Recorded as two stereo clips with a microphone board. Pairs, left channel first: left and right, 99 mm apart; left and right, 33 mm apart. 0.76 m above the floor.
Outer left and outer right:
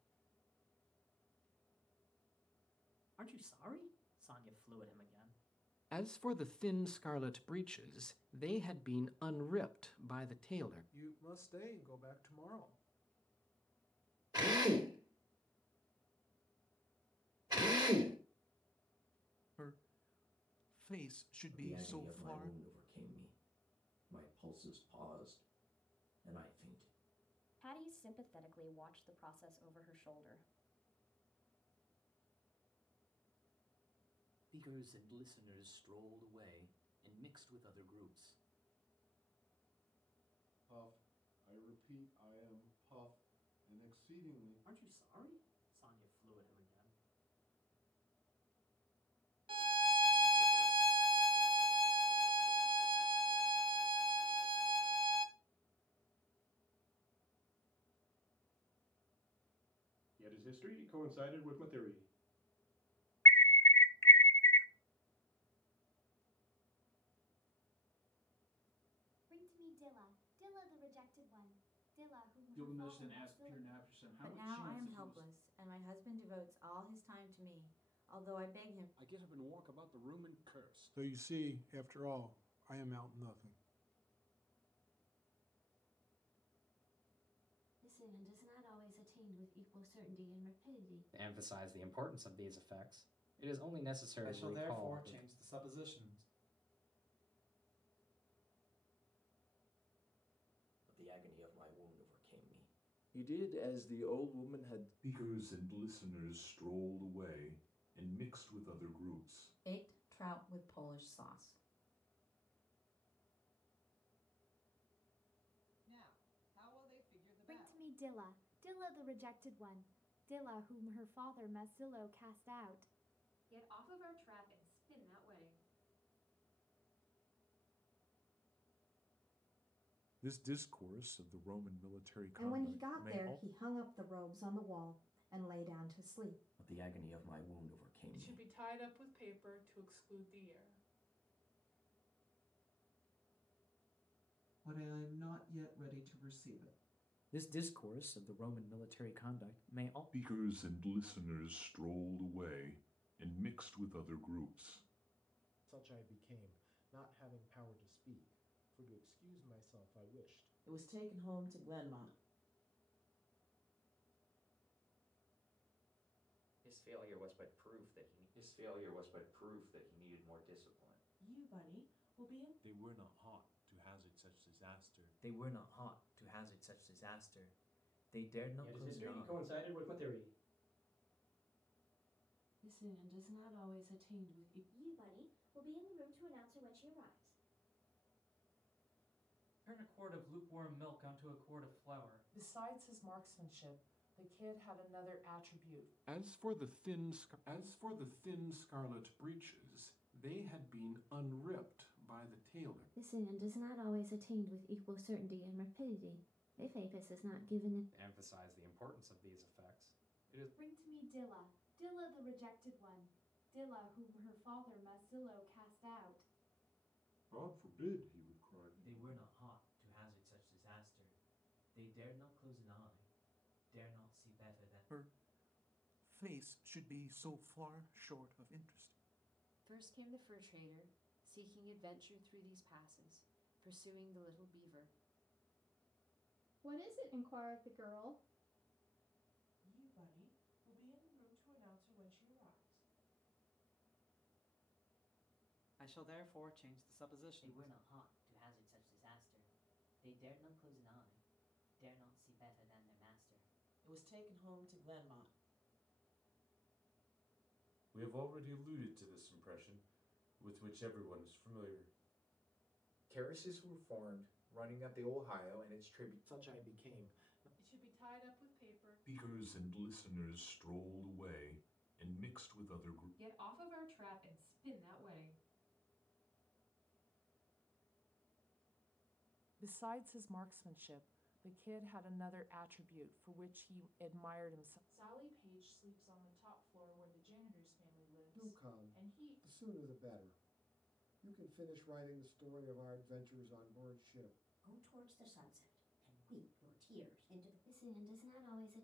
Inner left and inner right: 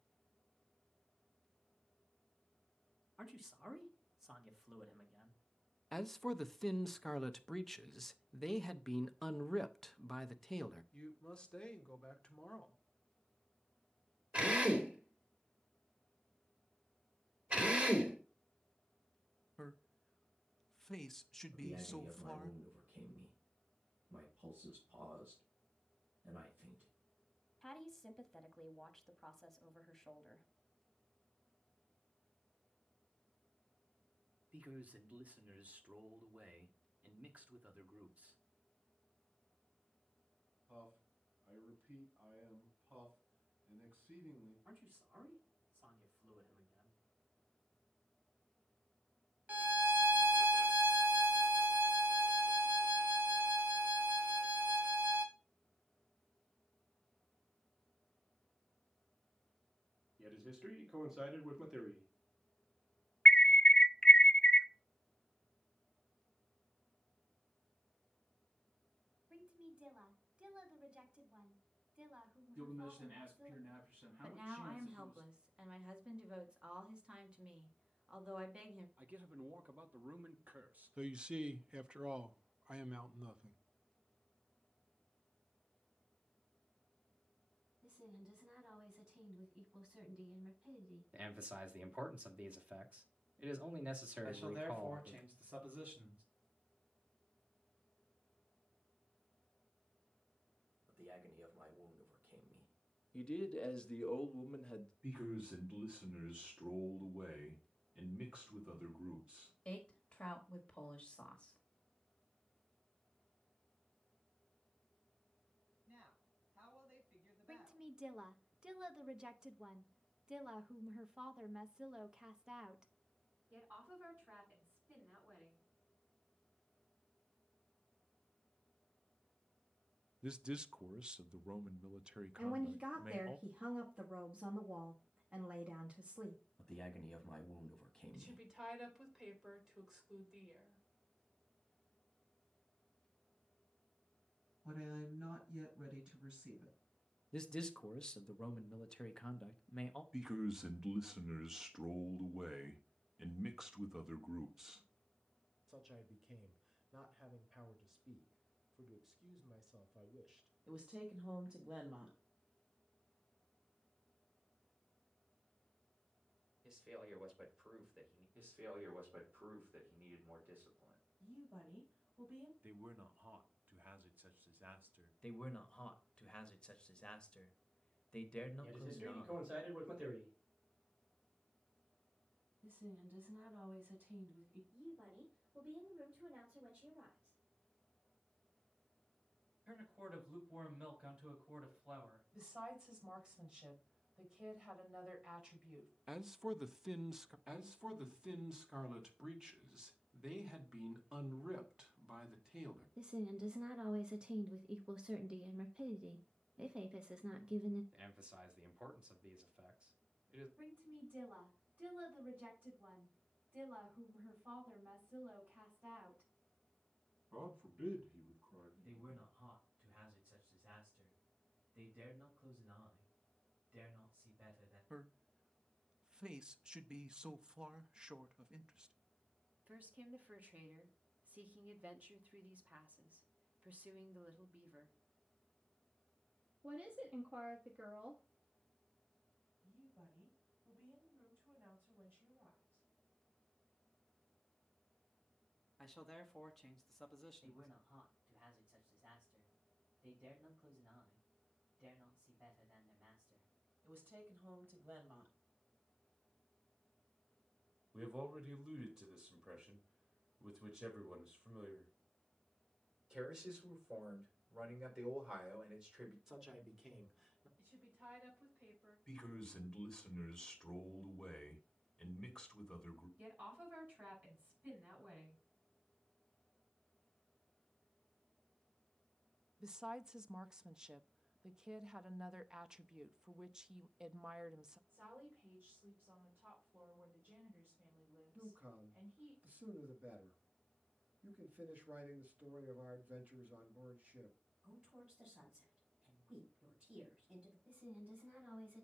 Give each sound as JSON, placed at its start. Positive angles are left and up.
{"t": 3.2, "sound": "a man speaking", "side_deg": -10, "distance_m": 1.4}
{"t": 5.9, "sound": "a man speaking", "side_deg": 5, "distance_m": 0.5}
{"t": 10.9, "sound": "a man speaking", "side_deg": 25, "distance_m": 1.1}
{"t": 14.3, "sound": "a drill", "side_deg": -40, "distance_m": 2.5}
{"t": 19.6, "sound": "a man speaking", "side_deg": 10, "distance_m": 0.7}
{"t": 21.5, "sound": "a man speaking", "side_deg": -50, "distance_m": 4.0}
{"t": 27.6, "sound": "a woman speaking", "side_deg": 5, "distance_m": 1.1}
{"t": 34.5, "sound": "a man speaking", "side_deg": -50, "distance_m": 1.3}
{"t": 40.7, "sound": "a man speaking", "side_deg": -65, "distance_m": 4.0}
{"t": 44.6, "sound": "a man speaking", "side_deg": -60, "distance_m": 5.0}
{"t": 49.5, "sound": "a violin", "side_deg": -60, "distance_m": 1.0}
{"t": 60.2, "sound": "a man speaking", "side_deg": -15, "distance_m": 1.6}
{"t": 63.2, "sound": "an alarm", "side_deg": 30, "distance_m": 0.6}
{"t": 69.3, "sound": "a woman speaking", "side_deg": -35, "distance_m": 2.0}
{"t": 72.5, "sound": "a man speaking", "side_deg": -65, "distance_m": 4.5}
{"t": 74.2, "sound": "a woman speaking", "side_deg": -30, "distance_m": 1.5}
{"t": 79.0, "sound": "a man speaking", "side_deg": -55, "distance_m": 1.0}
{"t": 81.0, "sound": "a man speaking", "side_deg": -30, "distance_m": 0.6}
{"t": 87.8, "sound": "a woman speaking", "side_deg": -25, "distance_m": 4.5}
{"t": 91.1, "sound": "a man speaking", "side_deg": -45, "distance_m": 1.3}
{"t": 94.2, "sound": "a man speaking", "side_deg": -45, "distance_m": 2.0}
{"t": 100.9, "sound": "a man speaking", "side_deg": -75, "distance_m": 2.5}
{"t": 103.1, "sound": "a man speaking", "side_deg": 25, "distance_m": 1.0}
{"t": 105.0, "sound": "a man speaking", "side_deg": -35, "distance_m": 1.6}
{"t": 109.7, "sound": "a woman speaking", "side_deg": 30, "distance_m": 1.6}
{"t": 115.9, "sound": "a woman speaking", "side_deg": -70, "distance_m": 4.5}
{"t": 117.5, "sound": "a woman speaking", "side_deg": -20, "distance_m": 0.9}
{"t": 123.5, "sound": "a woman speaking", "side_deg": -55, "distance_m": 6.0}
{"t": 130.2, "sound": "a man speaking", "side_deg": -25, "distance_m": 0.6}
{"t": 132.4, "sound": "a woman speaking", "side_deg": -40, "distance_m": 1.3}
{"t": 136.6, "sound": "a man speaking", "side_deg": 15, "distance_m": 1.1}
{"t": 138.1, "sound": "a woman speaking", "side_deg": -20, "distance_m": 3.0}
{"t": 144.6, "sound": "a woman speaking", "side_deg": -35, "distance_m": 6.0}
{"t": 147.3, "sound": "a man speaking", "side_deg": 20, "distance_m": 0.9}
{"t": 150.1, "sound": "a man speaking", "side_deg": -15, "distance_m": 0.7}
{"t": 155.7, "sound": "a man speaking", "side_deg": -5, "distance_m": 1.0}
{"t": 160.7, "sound": "a woman speaking", "side_deg": -30, "distance_m": 1.2}
{"t": 166.6, "sound": "a man speaking", "side_deg": -20, "distance_m": 3.0}
{"t": 168.3, "sound": "a man speaking", "side_deg": -70, "distance_m": 3.0}
{"t": 171.2, "sound": "a woman speaking", "side_deg": -55, "distance_m": 4.0}
{"t": 172.6, "sound": "a man speaking", "side_deg": -60, "distance_m": 1.1}
{"t": 175.2, "sound": "a man speaking", "side_deg": 30, "distance_m": 1.1}
{"t": 178.6, "sound": "a man speaking", "side_deg": -30, "distance_m": 3.5}
{"t": 182.6, "sound": "a woman speaking", "side_deg": -65, "distance_m": 5.0}
{"t": 184.7, "sound": "a woman speaking", "side_deg": -35, "distance_m": 3.0}
{"t": 189.7, "sound": "a man speaking", "side_deg": -35, "distance_m": 5.0}
{"t": 192.3, "sound": "a woman speaking", "side_deg": -25, "distance_m": 4.0}
{"t": 196.1, "sound": "a man speaking", "side_deg": -10, "distance_m": 0.5}
{"t": 197.5, "sound": "a man speaking", "side_deg": -20, "distance_m": 1.7}
{"t": 203.0, "sound": "a woman speaking", "side_deg": -25, "distance_m": 0.8}
{"t": 207.9, "sound": "a man speaking", "side_deg": -30, "distance_m": 1.4}
{"t": 210.6, "sound": "a woman speaking", "side_deg": -55, "distance_m": 5.5}
{"t": 217.3, "sound": "a man speaking", "side_deg": -50, "distance_m": 4.5}
{"t": 218.8, "sound": "a man speaking", "side_deg": -40, "distance_m": 3.5}
{"t": 224.9, "sound": "a man speaking", "side_deg": -25, "distance_m": 0.6}
{"t": 229.7, "sound": "a woman speaking", "side_deg": -50, "distance_m": 1.3}
{"t": 236.6, "sound": "a woman speaking", "side_deg": -35, "distance_m": 1.2}
{"t": 239.6, "sound": "a woman speaking", "side_deg": -75, "distance_m": 4.0}
{"t": 245.8, "sound": "a man speaking", "side_deg": 5, "distance_m": 1.4}
{"t": 247.4, "sound": "a man speaking", "side_deg": -40, "distance_m": 5.5}
{"t": 253.8, "sound": "a woman speaking", "side_deg": -80, "distance_m": 3.5}
{"t": 257.9, "sound": "a man speaking", "side_deg": -25, "distance_m": 1.7}
{"t": 263.1, "sound": "a man speaking", "side_deg": -25, "distance_m": 3.5}
{"t": 266.3, "sound": "a man speaking", "side_deg": -15, "distance_m": 2.0}
{"t": 267.6, "sound": "a woman speaking", "side_deg": -45, "distance_m": 4.0}
{"t": 269.1, "sound": "a man speaking", "side_deg": 10, "distance_m": 1.7}
{"t": 273.2, "sound": "a woman speaking", "side_deg": -55, "distance_m": 6.5}
{"t": 279.6, "sound": "a woman speaking", "side_deg": -20, "distance_m": 0.5}
{"t": 284.9, "sound": "a woman speaking", "side_deg": -65, "distance_m": 3.5}
{"t": 288.3, "sound": "a man speaking", "side_deg": -50, "distance_m": 1.6}
{"t": 294.6, "sound": "a woman speaking", "side_deg": -45, "distance_m": 5.5}
{"t": 297.6, "sound": "a woman speaking", "side_deg": -55, "distance_m": 4.5}